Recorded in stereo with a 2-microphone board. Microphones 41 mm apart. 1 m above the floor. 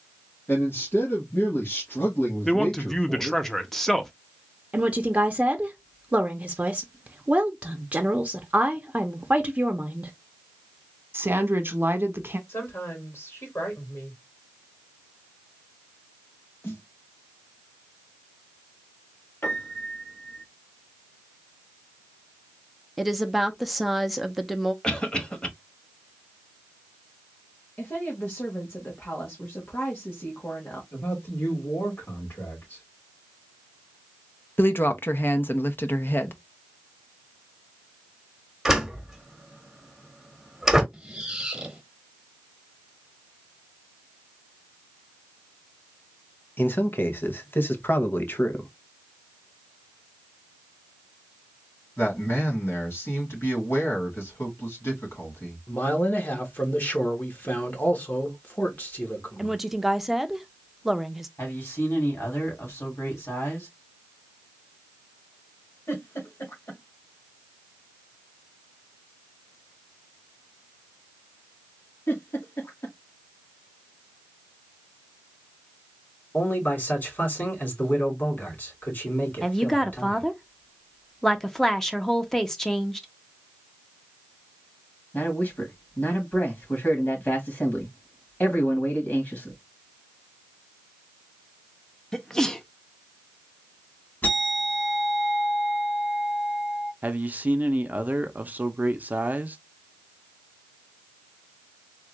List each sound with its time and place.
0.5 s a man speaking: 60° left (ahead or behind), 1.4 m
2.5 s a man speaking: 10° left (ahead or behind), 0.7 m
4.7 s a woman speaking: 35° right (ahead or behind), 0.7 m
11.1 s a woman speaking: 65° right (ahead or behind), 0.9 m
12.5 s a woman speaking: 80° left, 2.5 m
16.6 s a snare drum: 75° left (ahead or behind), 1.3 m
19.4 s a piano: 70° left (ahead or behind), 1.8 m
23.0 s a woman speaking: 5° right (ahead or behind), 0.6 m
24.8 s a cough: 20° left (ahead or behind), 1.2 m
27.8 s a woman speaking: 60° left (ahead or behind), 1.2 m
30.9 s a man speaking: 60° left (ahead or behind), 2 m
34.6 s a woman speaking: 60° left (ahead or behind), 0.7 m
38.6 s a door slam: 5° right (ahead or behind), 1.0 m
40.9 s a squeak: 20° right (ahead or behind), 0.9 m
46.6 s a man speaking: 55° left (ahead or behind), 0.9 m
52.0 s a man speaking: 75° left (ahead or behind), 2.5 m
55.7 s a man speaking: 45° left (ahead or behind), 1.4 m
59.4 s a woman speaking: 5° right (ahead or behind), 0.6 m
61.4 s a man speaking: 80° left, 2.5 m
65.9 s a giggle: 80° left, 1.9 m
72.1 s a giggle: 70° left (ahead or behind), 1.7 m
76.3 s a man speaking: 50° left (ahead or behind), 2.5 m
79.4 s a woman speaking: 10° left (ahead or behind), 0.7 m
85.1 s a man speaking: 45° left (ahead or behind), 2.5 m
92.1 s a sneeze: 10° left (ahead or behind), 0.6 m
94.2 s a bell: 50° left (ahead or behind), 2.5 m
97.0 s a man speaking: 45° right (ahead or behind), 0.6 m